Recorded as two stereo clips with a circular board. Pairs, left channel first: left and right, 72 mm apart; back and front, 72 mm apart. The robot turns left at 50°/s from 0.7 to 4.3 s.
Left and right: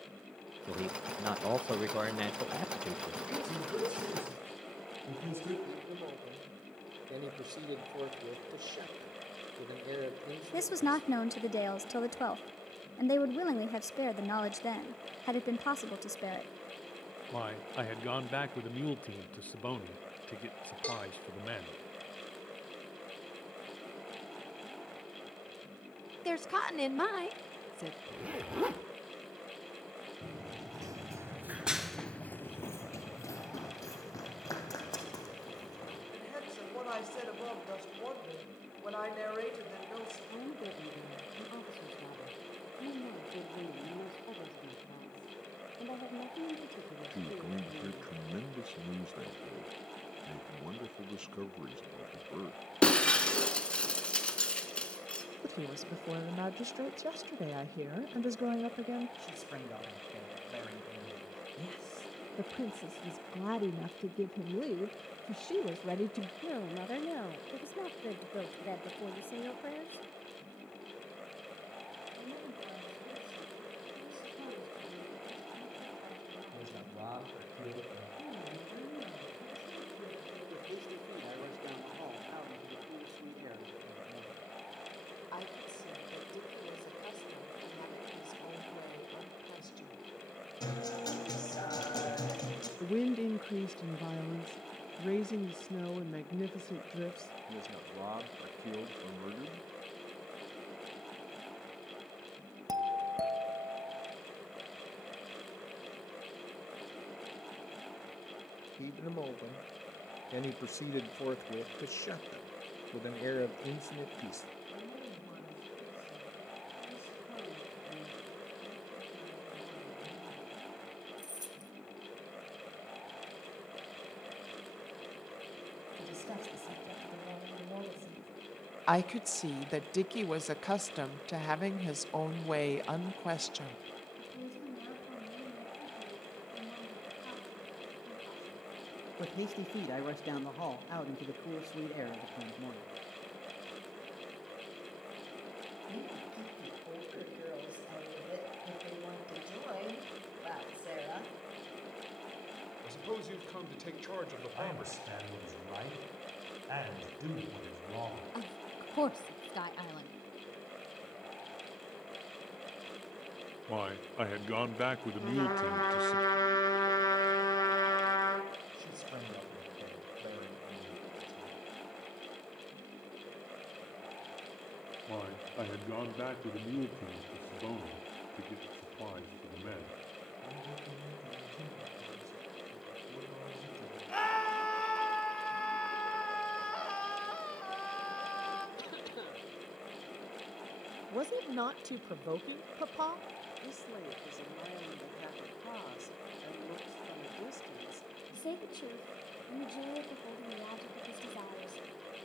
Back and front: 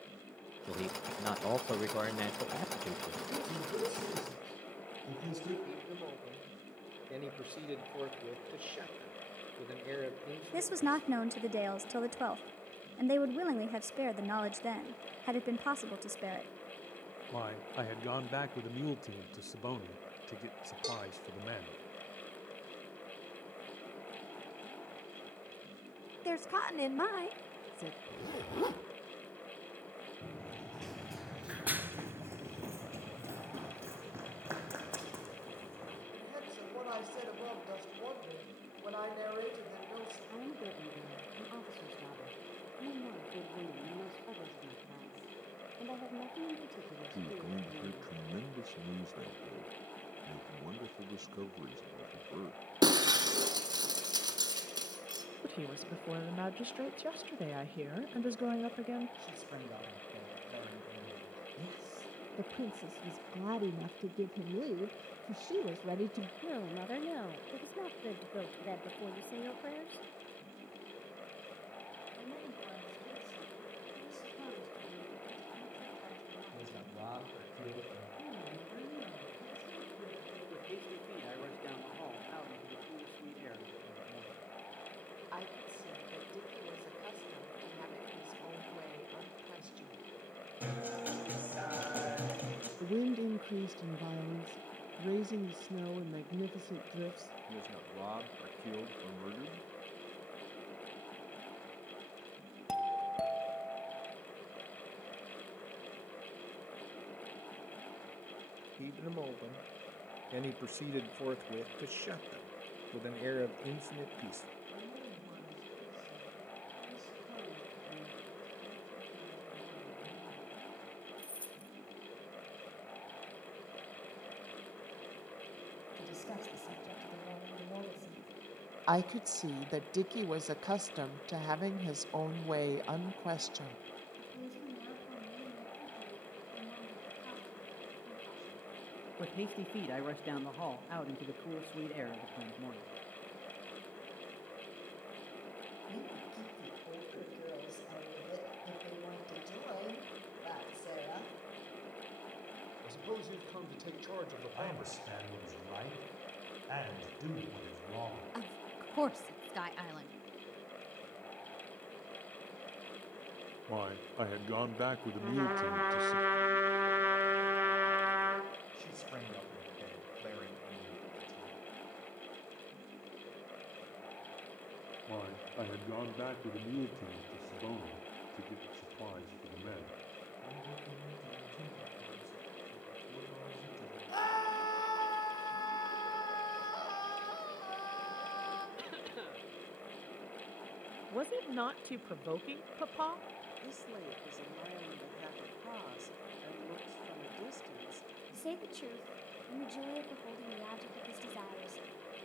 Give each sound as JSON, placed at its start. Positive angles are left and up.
{"t": 0.7, "sound": "a man speaking", "azimuth_deg": -90, "distance_m": 0.7}
{"t": 3.3, "sound": "a man speaking", "azimuth_deg": 20, "distance_m": 9.0}
{"t": 5.7, "sound": "a man speaking", "azimuth_deg": -70, "distance_m": 3.0}
{"t": 10.5, "sound": "a woman speaking", "azimuth_deg": 50, "distance_m": 0.8}
{"t": 17.3, "sound": "a man speaking", "azimuth_deg": 155, "distance_m": 0.5}
{"t": 20.8, "sound": "a cowbell", "azimuth_deg": 20, "distance_m": 2.0}
{"t": 26.2, "sound": "a woman speaking", "azimuth_deg": 170, "distance_m": 0.6}
{"t": 28.1, "sound": "a zipper", "azimuth_deg": -160, "distance_m": 1.5}
{"t": 30.2, "sound": "running footsteps", "azimuth_deg": -105, "distance_m": 2.0}
{"t": 36.1, "sound": "a woman speaking", "azimuth_deg": 10, "distance_m": 5.5}
{"t": 40.3, "sound": "a woman speaking", "azimuth_deg": 85, "distance_m": 2.0}
{"t": 47.1, "sound": "a man speaking", "azimuth_deg": -10, "distance_m": 0.7}
{"t": 52.8, "sound": "breaking glass", "azimuth_deg": 15, "distance_m": 3.0}
{"t": 55.4, "sound": "a woman speaking", "azimuth_deg": -65, "distance_m": 1.3}
{"t": 59.2, "sound": "a man speaking", "azimuth_deg": 5, "distance_m": 6.0}
{"t": 61.6, "sound": "a woman speaking", "azimuth_deg": 10, "distance_m": 0.8}
{"t": 66.4, "sound": "a woman speaking", "azimuth_deg": 130, "distance_m": 0.5}
{"t": 72.2, "sound": "a woman speaking", "azimuth_deg": -95, "distance_m": 8.0}
{"t": 76.5, "sound": "a man speaking", "azimuth_deg": -45, "distance_m": 5.5}
{"t": 78.2, "sound": "a woman speaking", "azimuth_deg": 125, "distance_m": 9.5}
{"t": 80.5, "sound": "a man speaking", "azimuth_deg": -115, "distance_m": 3.0}
{"t": 85.3, "sound": "a woman speaking", "azimuth_deg": 75, "distance_m": 3.0}
{"t": 90.6, "sound": "a guitar", "azimuth_deg": 65, "distance_m": 4.5}
{"t": 92.8, "sound": "a woman speaking", "azimuth_deg": 10, "distance_m": 0.8}
{"t": 97.5, "sound": "a man speaking", "azimuth_deg": -55, "distance_m": 1.6}
{"t": 102.7, "sound": "a doorbell", "azimuth_deg": -80, "distance_m": 1.7}
{"t": 108.8, "sound": "a man speaking", "azimuth_deg": 50, "distance_m": 0.9}
{"t": 114.7, "sound": "a woman speaking", "azimuth_deg": 35, "distance_m": 9.5}
{"t": 121.2, "sound": "keys jangling", "azimuth_deg": -110, "distance_m": 1.2}
{"t": 126.0, "sound": "a woman speaking", "azimuth_deg": -140, "distance_m": 6.0}
{"t": 128.9, "sound": "a woman speaking", "azimuth_deg": 5, "distance_m": 0.8}
{"t": 134.2, "sound": "a woman speaking", "azimuth_deg": 140, "distance_m": 8.0}
{"t": 139.2, "sound": "a man speaking", "azimuth_deg": 120, "distance_m": 1.5}
{"t": 145.9, "sound": "a woman speaking", "azimuth_deg": -165, "distance_m": 7.0}
{"t": 152.8, "sound": "a man speaking", "azimuth_deg": 5, "distance_m": 3.5}
{"t": 154.6, "sound": "a man speaking", "azimuth_deg": -40, "distance_m": 6.0}
{"t": 158.3, "sound": "a woman speaking", "azimuth_deg": 90, "distance_m": 1.3}
{"t": 163.7, "sound": "a man speaking", "azimuth_deg": -10, "distance_m": 0.7}
{"t": 165.2, "sound": "a trumpet", "azimuth_deg": 60, "distance_m": 4.5}
{"t": 168.8, "sound": "a man speaking", "azimuth_deg": -100, "distance_m": 5.5}
{"t": 175.1, "sound": "a man speaking", "azimuth_deg": 150, "distance_m": 2.0}
{"t": 180.4, "sound": "a man speaking", "azimuth_deg": -130, "distance_m": 7.5}
{"t": 184.1, "sound": "a scream", "azimuth_deg": 165, "distance_m": 5.0}
{"t": 188.8, "sound": "a cough", "azimuth_deg": 70, "distance_m": 3.0}
{"t": 191.1, "sound": "a woman speaking", "azimuth_deg": -70, "distance_m": 0.7}
{"t": 193.6, "sound": "a woman speaking", "azimuth_deg": 45, "distance_m": 1.7}
{"t": 198.3, "sound": "a woman speaking", "azimuth_deg": 95, "distance_m": 2.0}